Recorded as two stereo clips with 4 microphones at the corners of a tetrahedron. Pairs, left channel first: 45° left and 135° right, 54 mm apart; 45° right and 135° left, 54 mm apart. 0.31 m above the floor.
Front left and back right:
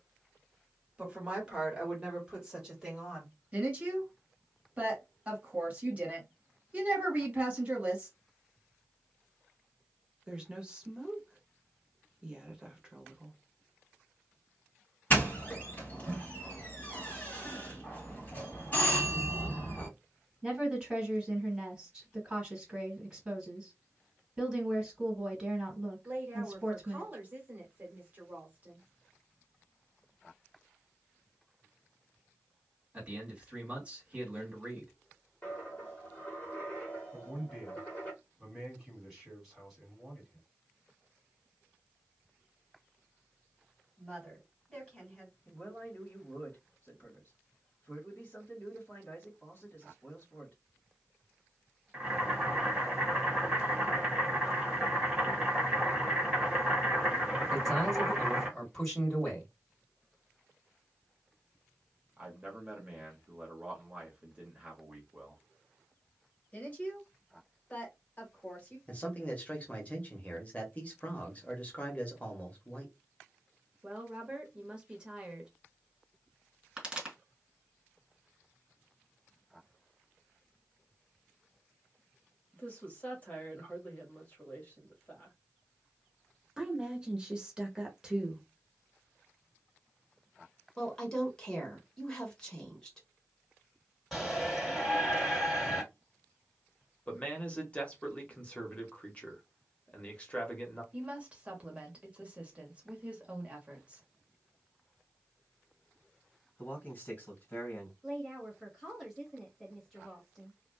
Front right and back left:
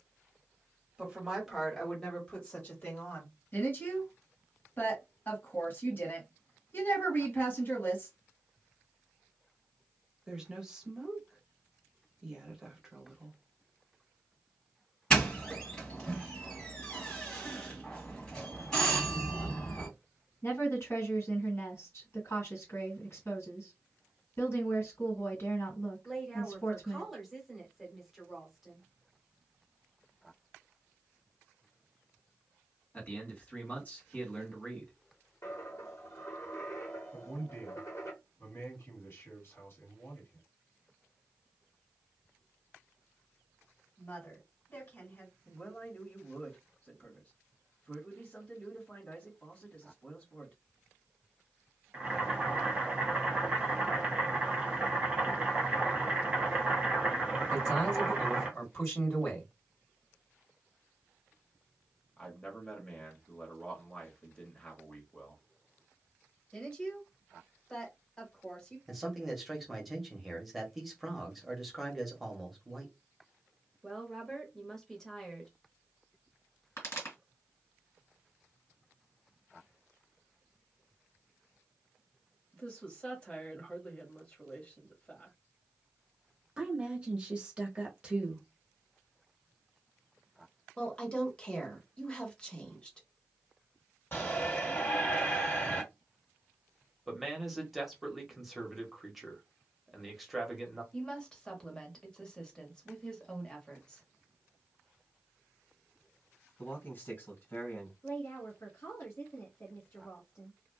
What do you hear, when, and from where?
1.0 s a woman speaking: 175° right, 1.5 m; by 3.2 s 60° right, 1.8 m
3.5 s a woman speaking: 80° right, 1.6 m
10.3 s a woman speaking: 170° right, 0.8 m
15.1 s a doorbell: 20° left, 1.7 m
20.4 s a woman speaking: 60° right, 2 m
26.1 s a woman speaking: 135° right, 1.2 m
32.9 s a man speaking: 80° right, 1.8 m
35.4 s a dropped coin: 15° right, 1.2 m
37.1 s a man speaking: 45° right, 1.9 m
44.0 s a woman speaking: 15° right, 1.9 m
45.5 s a man speaking: 15° left, 1.6 m
51.9 s boiling: 170° left, 1.3 m
57.5 s a man speaking: 25° right, 1.7 m
62.2 s a man speaking: 100° right, 0.9 m
66.5 s a woman speaking: 10° left, 1.4 m
68.9 s a man speaking: 45° left, 0.9 m
73.8 s a woman speaking: 110° right, 0.8 m
76.8 s a pop: 65° right, 2 m
82.5 s a woman speaking: 15° left, 1.5 m
86.6 s a woman speaking: 175° left, 0.9 m
90.8 s a woman speaking: 5° right, 1.2 m
94.1 s a shout: 45° right, 2.0 m
97.1 s a man speaking: 50° left, 1.0 m
100.9 s a woman speaking: 100° right, 0.9 m
106.6 s a man speaking: 5° right, 1.7 m
108.0 s a woman speaking: 45° right, 1.1 m